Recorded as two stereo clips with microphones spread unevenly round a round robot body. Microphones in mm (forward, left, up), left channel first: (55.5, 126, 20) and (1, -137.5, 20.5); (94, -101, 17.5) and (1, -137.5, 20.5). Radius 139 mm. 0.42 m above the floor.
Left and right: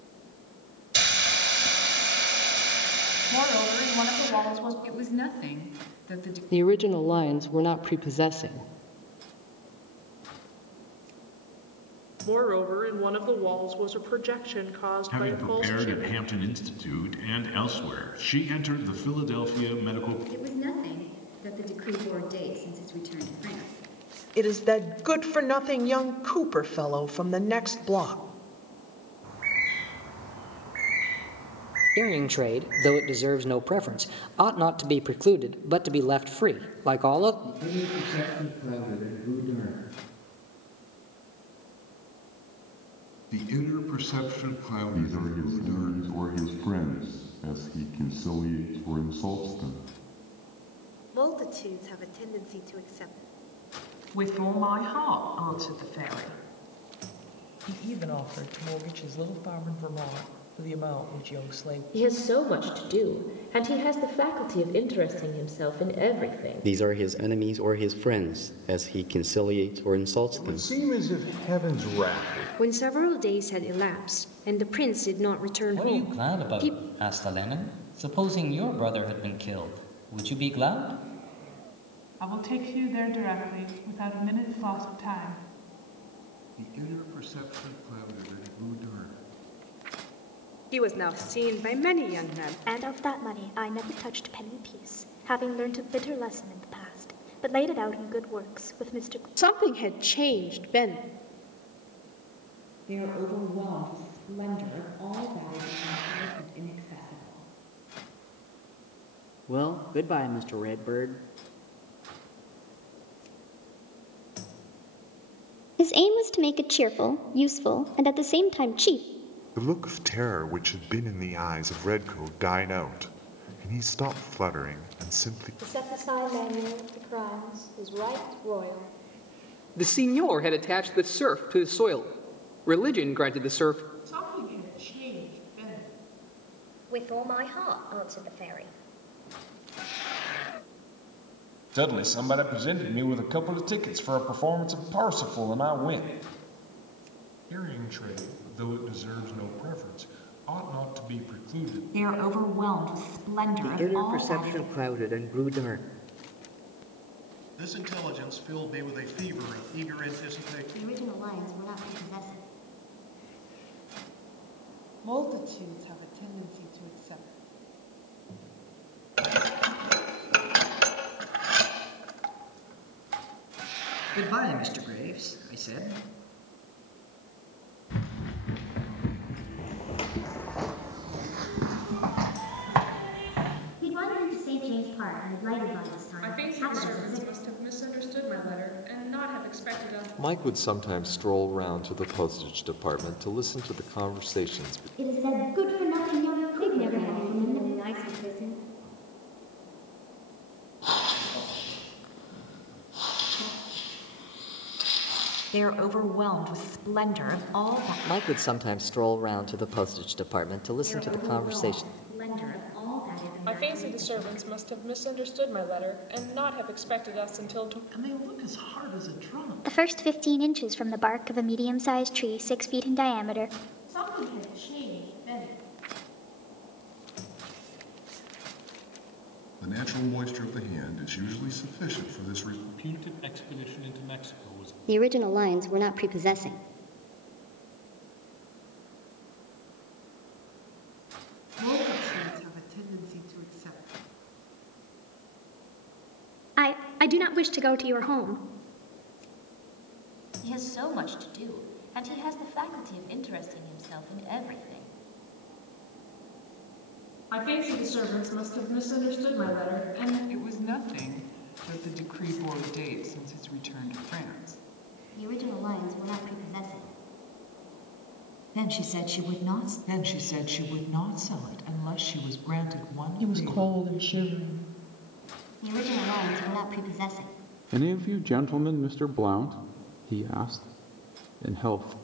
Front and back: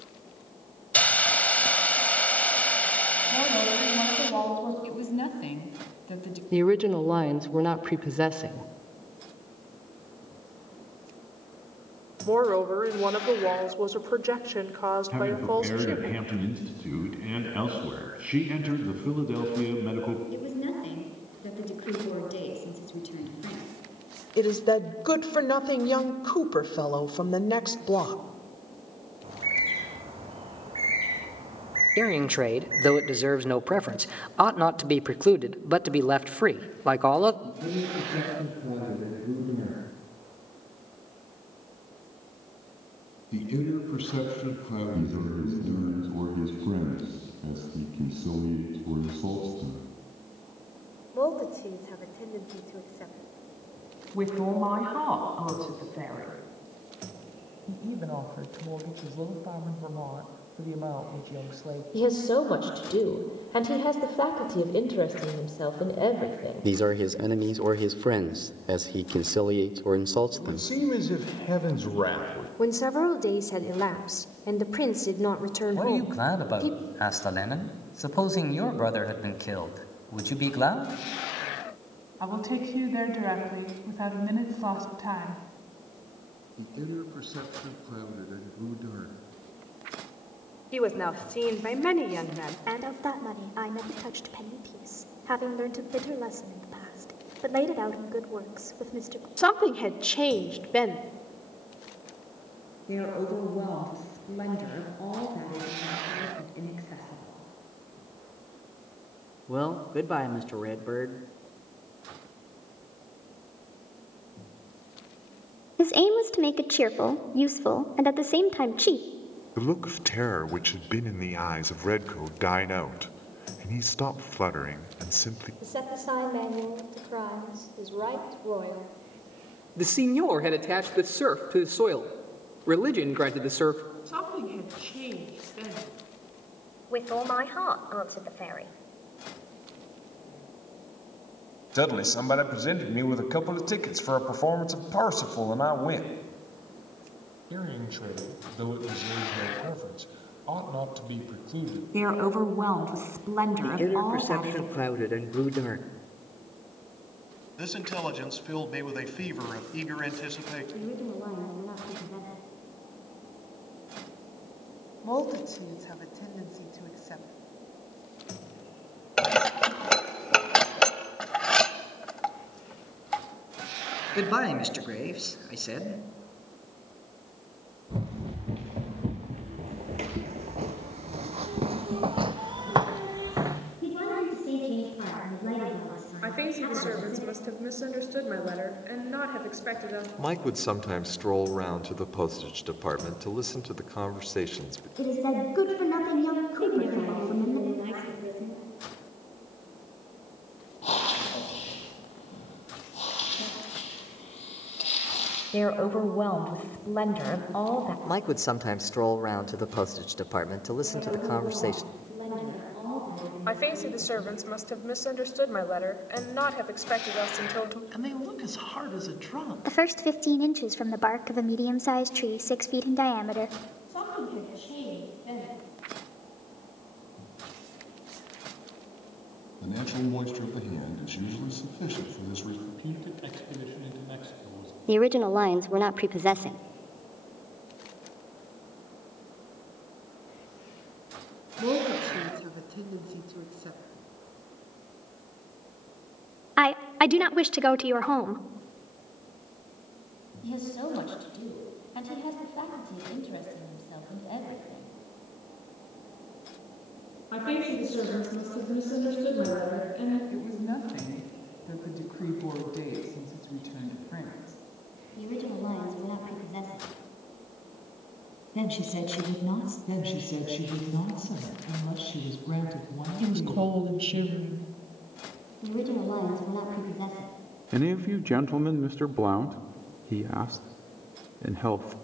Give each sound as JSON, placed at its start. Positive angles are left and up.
{"t": 0.9, "sound": "a hiss", "azimuth_deg": -55, "distance_m": 1.8}
{"t": 3.3, "sound": "a woman speaking", "azimuth_deg": 100, "distance_m": 3.5}
{"t": 4.8, "sound": "a woman speaking", "azimuth_deg": 30, "distance_m": 3.0}
{"t": 6.5, "sound": "a woman speaking", "azimuth_deg": 125, "distance_m": 0.9}
{"t": 12.2, "sound": "a woman speaking", "azimuth_deg": -115, "distance_m": 1.5}
{"t": 15.1, "sound": "a man speaking", "azimuth_deg": 120, "distance_m": 3.0}
{"t": 20.3, "sound": "a woman speaking", "azimuth_deg": 20, "distance_m": 7.0}
{"t": 24.4, "sound": "a woman speaking", "azimuth_deg": -10, "distance_m": 1.4}
{"t": 29.2, "sound": "a bird", "azimuth_deg": -135, "distance_m": 8.5}
{"t": 32.0, "sound": "a man speaking", "azimuth_deg": -105, "distance_m": 0.8}
{"t": 37.4, "sound": "a man speaking", "azimuth_deg": 145, "distance_m": 6.0}
{"t": 43.3, "sound": "a man speaking", "azimuth_deg": 60, "distance_m": 4.5}
{"t": 44.9, "sound": "a man speaking", "azimuth_deg": 165, "distance_m": 2.5}
{"t": 51.1, "sound": "a woman speaking", "azimuth_deg": 80, "distance_m": 1.6}
{"t": 54.1, "sound": "a man speaking", "azimuth_deg": 115, "distance_m": 4.0}
{"t": 57.7, "sound": "a woman speaking", "azimuth_deg": 135, "distance_m": 1.8}
{"t": 61.9, "sound": "a woman speaking", "azimuth_deg": 40, "distance_m": 1.6}
{"t": 66.6, "sound": "a man speaking", "azimuth_deg": -155, "distance_m": 0.9}
{"t": 70.3, "sound": "a man speaking", "azimuth_deg": 10, "distance_m": 2.0}
{"t": 72.6, "sound": "a woman speaking", "azimuth_deg": 55, "distance_m": 1.3}
{"t": 75.8, "sound": "a man speaking", "azimuth_deg": -35, "distance_m": 2.5}
{"t": 82.2, "sound": "a woman speaking", "azimuth_deg": -110, "distance_m": 3.5}
{"t": 86.6, "sound": "a man speaking", "azimuth_deg": -115, "distance_m": 3.5}
{"t": 90.7, "sound": "a woman speaking", "azimuth_deg": 90, "distance_m": 1.2}
{"t": 92.7, "sound": "a woman speaking", "azimuth_deg": 160, "distance_m": 1.4}
{"t": 99.4, "sound": "a woman speaking", "azimuth_deg": 90, "distance_m": 0.8}
{"t": 102.9, "sound": "a woman speaking", "azimuth_deg": -35, "distance_m": 6.0}
{"t": 109.5, "sound": "a man speaking", "azimuth_deg": 95, "distance_m": 0.9}
{"t": 115.8, "sound": "a woman speaking", "azimuth_deg": 50, "distance_m": 0.8}
{"t": 119.6, "sound": "a man speaking", "azimuth_deg": -25, "distance_m": 1.0}
{"t": 125.6, "sound": "a woman speaking", "azimuth_deg": -170, "distance_m": 1.7}
{"t": 129.8, "sound": "a man speaking", "azimuth_deg": 155, "distance_m": 0.8}
{"t": 134.1, "sound": "a woman speaking", "azimuth_deg": -80, "distance_m": 5.0}
{"t": 136.9, "sound": "a man speaking", "azimuth_deg": -45, "distance_m": 2.5}
{"t": 141.8, "sound": "a man speaking", "azimuth_deg": -30, "distance_m": 2.0}
{"t": 147.5, "sound": "a man speaking", "azimuth_deg": -135, "distance_m": 2.5}
{"t": 151.9, "sound": "a woman speaking", "azimuth_deg": -95, "distance_m": 4.0}
{"t": 153.6, "sound": "a man speaking", "azimuth_deg": -25, "distance_m": 1.3}
{"t": 157.6, "sound": "a man speaking", "azimuth_deg": -65, "distance_m": 4.0}
{"t": 160.7, "sound": "a woman speaking", "azimuth_deg": 105, "distance_m": 5.0}
{"t": 165.0, "sound": "a woman speaking", "azimuth_deg": -30, "distance_m": 3.0}
{"t": 169.2, "sound": "dishes clattering", "azimuth_deg": -60, "distance_m": 1.7}
{"t": 174.2, "sound": "a man speaking", "azimuth_deg": -65, "distance_m": 4.5}
{"t": 177.9, "sound": "running footsteps", "azimuth_deg": 125, "distance_m": 4.0}
{"t": 183.8, "sound": "a woman speaking", "azimuth_deg": 40, "distance_m": 5.5}
{"t": 186.2, "sound": "a woman speaking", "azimuth_deg": -95, "distance_m": 6.5}
{"t": 190.2, "sound": "a man speaking", "azimuth_deg": 95, "distance_m": 1.1}
{"t": 195.0, "sound": "a woman speaking", "azimuth_deg": -30, "distance_m": 4.0}
{"t": 196.6, "sound": "a woman speaking", "azimuth_deg": 165, "distance_m": 9.0}
{"t": 200.8, "sound": "breathing", "azimuth_deg": 30, "distance_m": 5.5}
{"t": 205.5, "sound": "a woman speaking", "azimuth_deg": 95, "distance_m": 2.0}
{"t": 208.1, "sound": "a man speaking", "azimuth_deg": 20, "distance_m": 0.9}
{"t": 210.8, "sound": "a woman speaking", "azimuth_deg": 135, "distance_m": 8.5}
{"t": 213.5, "sound": "a woman speaking", "azimuth_deg": -35, "distance_m": 2.5}
{"t": 217.9, "sound": "a woman speaking", "azimuth_deg": -70, "distance_m": 4.5}
{"t": 219.7, "sound": "a woman speaking", "azimuth_deg": -5, "distance_m": 0.8}
{"t": 223.9, "sound": "a woman speaking", "azimuth_deg": 40, "distance_m": 4.0}
{"t": 229.6, "sound": "a man speaking", "azimuth_deg": 40, "distance_m": 3.5}
{"t": 232.7, "sound": "a man speaking", "azimuth_deg": 145, "distance_m": 3.5}
{"t": 234.9, "sound": "a woman speaking", "azimuth_deg": -100, "distance_m": 0.9}
{"t": 241.6, "sound": "a woman speaking", "azimuth_deg": -125, "distance_m": 4.5}
{"t": 246.6, "sound": "a woman speaking", "azimuth_deg": -85, "distance_m": 0.9}
{"t": 250.4, "sound": "a woman speaking", "azimuth_deg": 70, "distance_m": 3.5}
{"t": 257.3, "sound": "a woman speaking", "azimuth_deg": 60, "distance_m": 5.0}
{"t": 260.3, "sound": "a woman speaking", "azimuth_deg": 90, "distance_m": 3.5}
{"t": 265.2, "sound": "a woman speaking", "azimuth_deg": 45, "distance_m": 4.5}
{"t": 268.6, "sound": "a woman speaking", "azimuth_deg": 50, "distance_m": 4.0}
{"t": 269.9, "sound": "a woman speaking", "azimuth_deg": 70, "distance_m": 4.0}
{"t": 273.2, "sound": "a woman speaking", "azimuth_deg": -175, "distance_m": 2.5}
{"t": 275.6, "sound": "a woman speaking", "azimuth_deg": 90, "distance_m": 4.0}
{"t": 277.7, "sound": "a man speaking", "azimuth_deg": -145, "distance_m": 0.8}